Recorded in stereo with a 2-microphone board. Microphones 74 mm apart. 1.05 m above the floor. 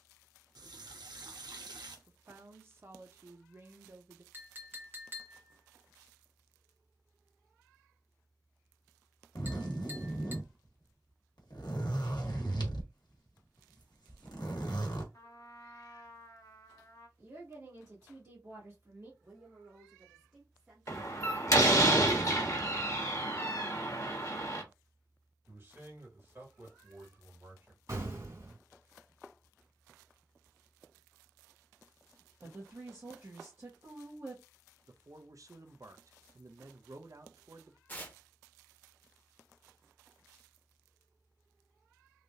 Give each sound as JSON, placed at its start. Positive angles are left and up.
{"t": 0.6, "sound": "a running tap", "side_deg": -70, "distance_m": 0.7}
{"t": 2.1, "sound": "a woman speaking", "side_deg": -30, "distance_m": 0.6}
{"t": 4.3, "sound": "a clink", "side_deg": -30, "distance_m": 0.6}
{"t": 9.3, "sound": "a zipper", "side_deg": 75, "distance_m": 1.1}
{"t": 15.1, "sound": "a trumpet", "side_deg": 55, "distance_m": 0.8}
{"t": 17.2, "sound": "a woman speaking", "side_deg": -45, "distance_m": 1.9}
{"t": 19.2, "sound": "a woman speaking", "side_deg": -25, "distance_m": 1.5}
{"t": 20.9, "sound": "a door slam", "side_deg": 45, "distance_m": 0.9}
{"t": 25.5, "sound": "a man speaking", "side_deg": -40, "distance_m": 2.0}
{"t": 27.9, "sound": "an explosion", "side_deg": -50, "distance_m": 2.0}
{"t": 32.4, "sound": "a woman speaking", "side_deg": -30, "distance_m": 1.2}
{"t": 34.9, "sound": "a man speaking", "side_deg": -50, "distance_m": 0.6}
{"t": 37.9, "sound": "tearing paper", "side_deg": 25, "distance_m": 0.8}